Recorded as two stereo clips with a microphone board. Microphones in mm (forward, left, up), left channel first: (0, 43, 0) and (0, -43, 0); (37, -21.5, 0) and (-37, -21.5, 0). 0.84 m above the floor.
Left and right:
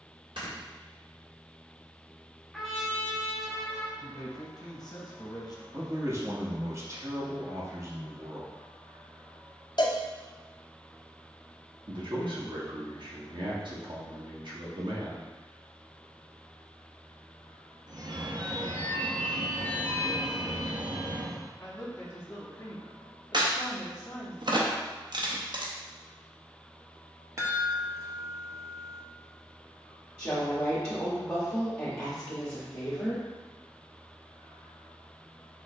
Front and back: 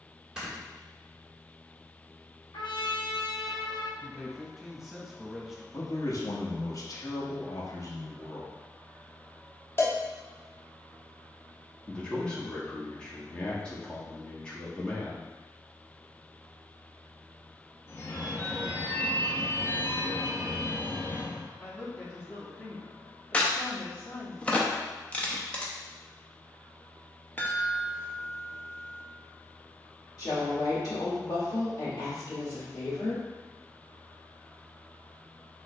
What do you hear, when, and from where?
0.4 s snoring: 100° right, 1.8 m
2.5 s a trumpet: straight ahead, 0.8 m
4.0 s a man speaking: 95° left, 0.9 m
5.7 s a man speaking: 40° right, 1.2 m
9.8 s a cowbell: 55° left, 0.6 m
11.9 s a man speaking: 75° right, 1.2 m
17.9 s a phone ringing: 55° right, 0.7 m
21.6 s a woman speaking: 25° left, 1.2 m
23.3 s a crack: 70° right, 0.7 m
27.4 s a chime: 55° right, 0.8 m
30.2 s a woman speaking: 30° left, 2 m